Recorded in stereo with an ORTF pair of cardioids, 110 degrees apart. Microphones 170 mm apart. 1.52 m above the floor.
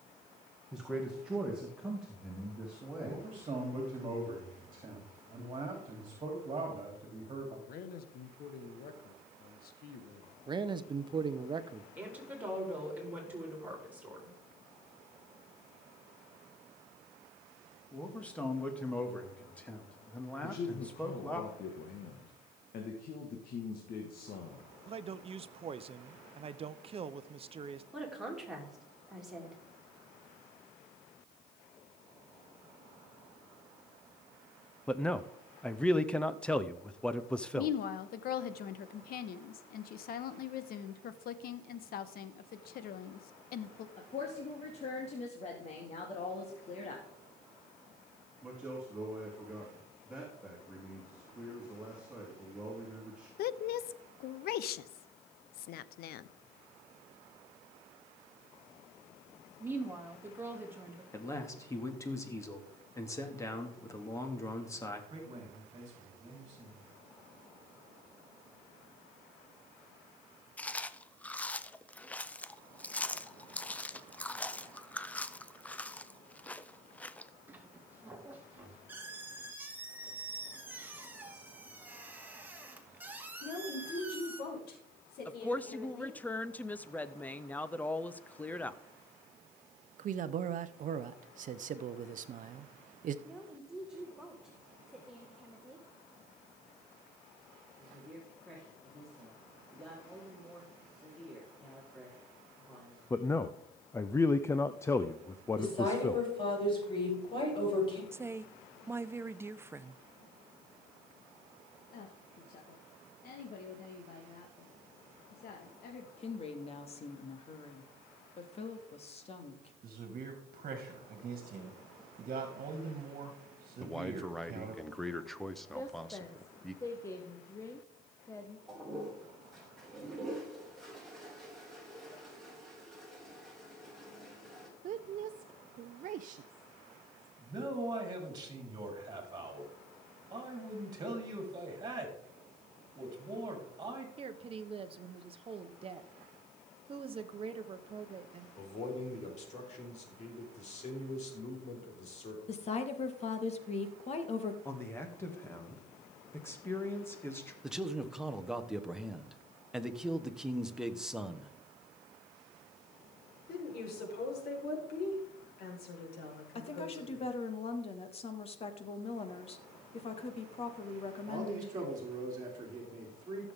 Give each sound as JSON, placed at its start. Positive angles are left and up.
{"t": 0.7, "sound": "a man speaking", "azimuth_deg": -5, "distance_m": 1.8}
{"t": 3.0, "sound": "a man speaking", "azimuth_deg": -30, "distance_m": 3.0}
{"t": 7.7, "sound": "a man speaking", "azimuth_deg": 60, "distance_m": 1.6}
{"t": 10.5, "sound": "a man speaking", "azimuth_deg": -25, "distance_m": 0.8}
{"t": 12.0, "sound": "a woman speaking", "azimuth_deg": -10, "distance_m": 4.5}
{"t": 17.9, "sound": "a man speaking", "azimuth_deg": 10, "distance_m": 2.0}
{"t": 20.4, "sound": "a man speaking", "azimuth_deg": 60, "distance_m": 1.9}
{"t": 24.9, "sound": "a man speaking", "azimuth_deg": -35, "distance_m": 0.8}
{"t": 27.9, "sound": "a woman speaking", "azimuth_deg": 0, "distance_m": 4.0}
{"t": 34.9, "sound": "a man speaking", "azimuth_deg": 5, "distance_m": 0.7}
{"t": 37.5, "sound": "a woman speaking", "azimuth_deg": 65, "distance_m": 1.1}
{"t": 44.0, "sound": "a woman speaking", "azimuth_deg": 40, "distance_m": 2.0}
{"t": 48.4, "sound": "a man speaking", "azimuth_deg": -5, "distance_m": 3.5}
{"t": 53.4, "sound": "a woman speaking", "azimuth_deg": 65, "distance_m": 0.7}
{"t": 59.6, "sound": "a woman speaking", "azimuth_deg": -10, "distance_m": 2.5}
{"t": 61.1, "sound": "a man speaking", "azimuth_deg": 20, "distance_m": 2.0}
{"t": 65.1, "sound": "a man speaking", "azimuth_deg": -25, "distance_m": 4.0}
{"t": 70.6, "sound": "chewing", "azimuth_deg": 10, "distance_m": 0.6}
{"t": 77.5, "sound": "a squeak", "azimuth_deg": -10, "distance_m": 2.0}
{"t": 83.4, "sound": "a woman speaking", "azimuth_deg": 65, "distance_m": 4.5}
{"t": 85.2, "sound": "a woman speaking", "azimuth_deg": 10, "distance_m": 0.6}
{"t": 90.0, "sound": "a man speaking", "azimuth_deg": -50, "distance_m": 0.7}
{"t": 93.2, "sound": "a woman speaking", "azimuth_deg": -5, "distance_m": 1.8}
{"t": 97.8, "sound": "a man speaking", "azimuth_deg": 5, "distance_m": 4.0}
{"t": 103.1, "sound": "a man speaking", "azimuth_deg": 15, "distance_m": 0.5}
{"t": 105.6, "sound": "a woman speaking", "azimuth_deg": 30, "distance_m": 7.5}
{"t": 108.1, "sound": "a woman speaking", "azimuth_deg": -15, "distance_m": 0.5}
{"t": 111.9, "sound": "a woman speaking", "azimuth_deg": 65, "distance_m": 1.8}
{"t": 116.2, "sound": "a woman speaking", "azimuth_deg": 40, "distance_m": 2.0}
{"t": 119.8, "sound": "a man speaking", "azimuth_deg": -50, "distance_m": 2.0}
{"t": 123.8, "sound": "a man speaking", "azimuth_deg": 0, "distance_m": 1.0}
{"t": 125.7, "sound": "a woman speaking", "azimuth_deg": 15, "distance_m": 1.1}
{"t": 128.7, "sound": "a toilet flushing", "azimuth_deg": 0, "distance_m": 5.0}
{"t": 134.8, "sound": "a woman speaking", "azimuth_deg": -50, "distance_m": 0.5}
{"t": 137.4, "sound": "a man speaking", "azimuth_deg": -25, "distance_m": 4.0}
{"t": 144.2, "sound": "a woman speaking", "azimuth_deg": -35, "distance_m": 1.1}
{"t": 148.6, "sound": "a man speaking", "azimuth_deg": 45, "distance_m": 4.5}
{"t": 152.5, "sound": "a woman speaking", "azimuth_deg": 40, "distance_m": 1.7}
{"t": 154.7, "sound": "a man speaking", "azimuth_deg": 15, "distance_m": 2.0}
{"t": 157.6, "sound": "a man speaking", "azimuth_deg": -5, "distance_m": 1.2}
{"t": 163.5, "sound": "a woman speaking", "azimuth_deg": 65, "distance_m": 4.5}
{"t": 166.6, "sound": "a woman speaking", "azimuth_deg": 35, "distance_m": 1.8}
{"t": 171.2, "sound": "a man speaking", "azimuth_deg": -20, "distance_m": 3.0}